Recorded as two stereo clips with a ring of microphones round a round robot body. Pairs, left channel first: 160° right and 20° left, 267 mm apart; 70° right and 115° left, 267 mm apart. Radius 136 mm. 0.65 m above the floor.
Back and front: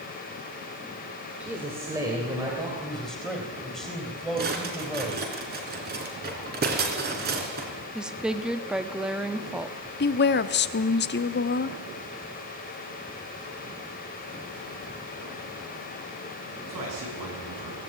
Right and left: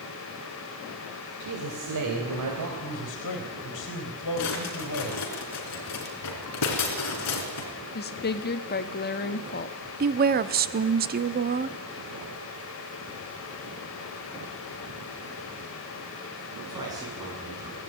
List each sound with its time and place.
1.4 s a man speaking: 105° left, 3 m; by 2.7 s 95° left, 4.5 m
2.8 s a man speaking: 65° right, 3.5 m
4.4 s a drawer: 35° right, 3.5 m
8.0 s a woman speaking: 65° right, 1.3 m
10.0 s a woman speaking: 160° left, 1.0 m
16.7 s a man speaking: 35° left, 8 m